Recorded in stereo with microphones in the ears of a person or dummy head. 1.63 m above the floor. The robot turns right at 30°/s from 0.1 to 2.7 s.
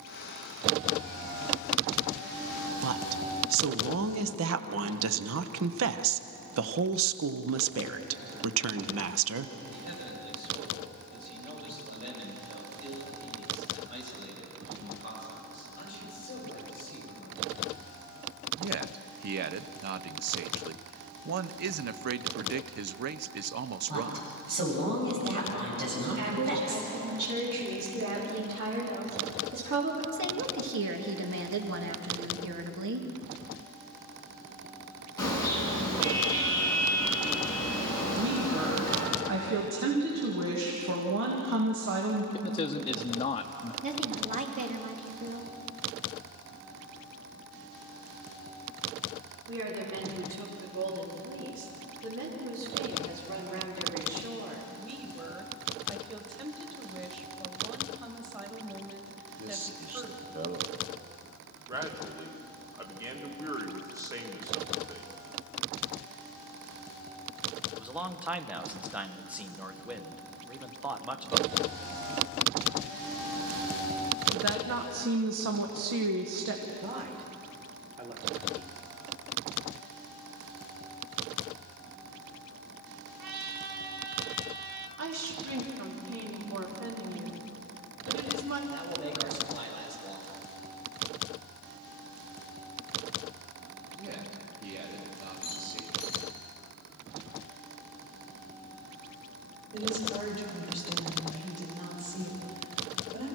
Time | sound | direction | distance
2.8 | a woman speaking | 80° right | 1.0 m
9.7 | a man speaking | 40° right (ahead or behind) | 9 m
15.8 | a man speaking | 45° left (ahead or behind) | 8 m
18.6 | a man speaking | 55° right (ahead or behind) | 0.6 m
23.9 | a woman speaking | 50° right (ahead or behind) | 7.5 m
26.0 | a woman speaking | 55° right (ahead or behind) | 4 m
30.1 | a woman speaking | 75° right (ahead or behind) | 1.9 m
35.2 | a car horn | 20° left (ahead or behind) | 7 m
38.1 | a woman speaking | 70° right (ahead or behind) | 2 m
42.3 | a man speaking | 25° left (ahead or behind) | 0.6 m
43.8 | a woman speaking | 45° right (ahead or behind) | 2 m
49.5 | a woman speaking | 80° right | 3.5 m
54.7 | a woman speaking | 15° right (ahead or behind) | 1.5 m
59.4 | a man speaking | 45° right (ahead or behind) | 1.3 m
61.7 | a man speaking | 15° right (ahead or behind) | 2.0 m
67.8 | a man speaking | 10° right (ahead or behind) | 1.2 m
74.3 | a woman speaking | 70° right (ahead or behind) | 1.2 m
76.8 | a man speaking | 30° right (ahead or behind) | 1.5 m
83.2 | a trumpet | 55° right (ahead or behind) | 2.0 m
85.0 | a woman speaking | 80° right | 3.5 m
88.7 | a man speaking | 50° right (ahead or behind) | 5.5 m
93.9 | a man speaking | 60° right (ahead or behind) | 2.5 m
95.4 | a rattle | 50° left (ahead or behind) | 5.5 m
99.7 | a woman speaking | 40° right (ahead or behind) | 7.5 m